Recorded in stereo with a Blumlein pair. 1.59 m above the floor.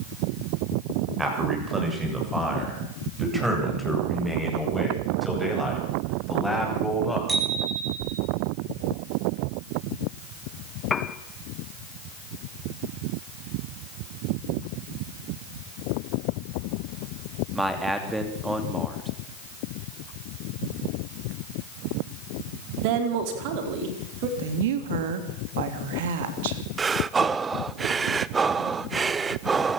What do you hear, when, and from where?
1.2 s a man speaking: 15° right, 7.5 m; by 7.2 s 5° left, 11 m
7.3 s a bicycle bell: 15° right, 8.5 m
10.9 s a piano: 15° left, 1.4 m
17.5 s a man speaking: 5° right, 3 m
22.8 s a woman speaking: 45° right, 4.5 m
24.4 s a woman speaking: 55° right, 3 m
26.8 s breathing: 15° right, 0.7 m